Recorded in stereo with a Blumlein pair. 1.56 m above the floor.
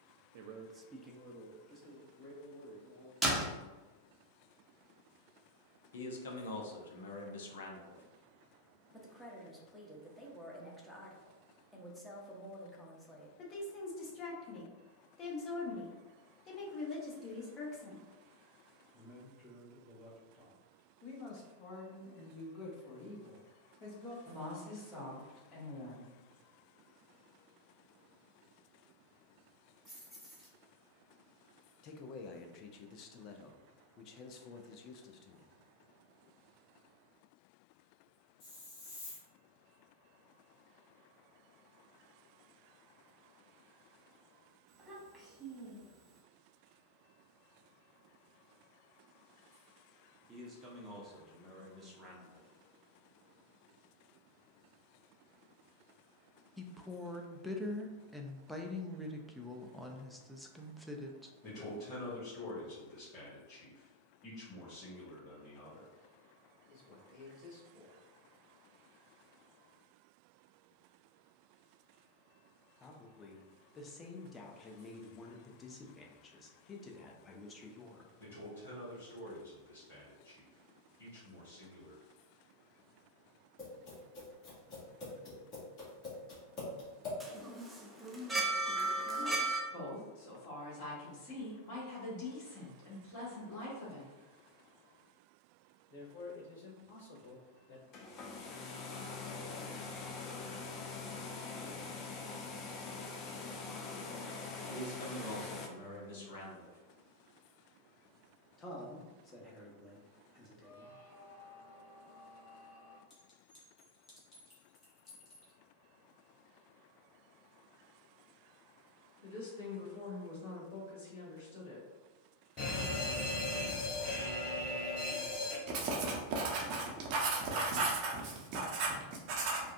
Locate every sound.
0.3 s a man speaking: 55° right, 0.6 m; by 3.1 s 40° left, 2.5 m
3.2 s a door slam: 10° right, 0.9 m
5.9 s a man speaking: 60° left, 0.7 m
8.9 s a woman speaking: 5° left, 1.0 m
13.4 s a woman speaking: 30° left, 1.2 m
18.9 s a man speaking: 25° left, 1.8 m
21.0 s a man speaking: 35° left, 1.2 m
24.2 s a woman speaking: 10° left, 1.8 m
29.9 s keys jangling: 15° left, 1.4 m
31.8 s a man speaking: 35° left, 0.5 m
38.4 s a hiss: 40° left, 1.6 m
44.7 s a child speaking: 20° right, 1.3 m
50.3 s a man speaking: 20° right, 0.8 m
56.6 s a woman speaking: straight ahead, 0.6 m
61.4 s a man speaking: 15° left, 1.9 m
66.7 s a man speaking: 40° left, 1.3 m
72.8 s a woman speaking: 20° left, 0.7 m
78.2 s a man speaking: 55° left, 1.9 m
83.6 s tapping: 35° left, 1.7 m
87.2 s a chime: 10° right, 0.6 m
89.7 s a woman speaking: 40° left, 2.0 m
95.9 s a man speaking: 55° left, 1.7 m
97.9 s a hair dryer: 35° left, 0.5 m
104.7 s a man speaking: 55° left, 1.4 m
108.6 s a man speaking: 20° left, 1.1 m
110.6 s a squeak: 55° left, 1.7 m
113.1 s a clink: 25° left, 1.6 m
119.2 s a woman speaking: 60° left, 1.9 m
122.6 s a fire alarm: 30° left, 1.7 m
125.7 s writing: 40° right, 0.7 m